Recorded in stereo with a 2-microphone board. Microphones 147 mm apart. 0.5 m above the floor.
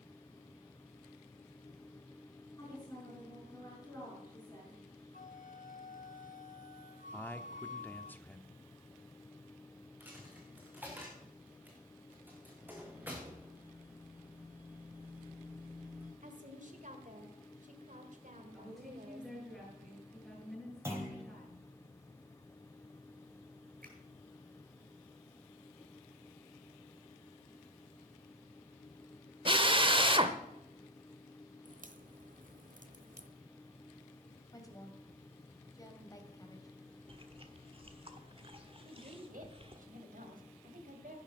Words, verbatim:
I couldn't answer him. As soon as she got there, she crouched down. I will take you there directly. You have minutes of your time. Quay cho bố. Cho em tay cả mình.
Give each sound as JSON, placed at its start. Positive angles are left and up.
{"t": 2.6, "sound": "a woman speaking", "side_deg": 20, "distance_m": 5.5}
{"t": 5.1, "sound": "a flute", "side_deg": 65, "distance_m": 0.7}
{"t": 7.1, "sound": "a man speaking", "side_deg": 10, "distance_m": 0.9}
{"t": 10.0, "sound": "a dropped coin", "side_deg": -10, "distance_m": 2.5}
{"t": 16.2, "sound": "a woman speaking", "side_deg": -60, "distance_m": 1.8}
{"t": 18.5, "sound": "a woman speaking", "side_deg": 0, "distance_m": 8.0}
{"t": 20.9, "sound": "a clunk", "side_deg": -20, "distance_m": 3.5}
{"t": 23.8, "sound": "a finger snap", "side_deg": -70, "distance_m": 8.5}
{"t": 29.4, "sound": "a drill", "side_deg": -35, "distance_m": 0.9}
{"t": 31.6, "sound": "a crack", "side_deg": -65, "distance_m": 0.9}
{"t": 34.5, "sound": "a woman speaking", "side_deg": 25, "distance_m": 2.5}
{"t": 37.1, "sound": "chewing", "side_deg": -40, "distance_m": 1.3}
{"t": 38.8, "sound": "a woman speaking", "side_deg": -70, "distance_m": 2.5}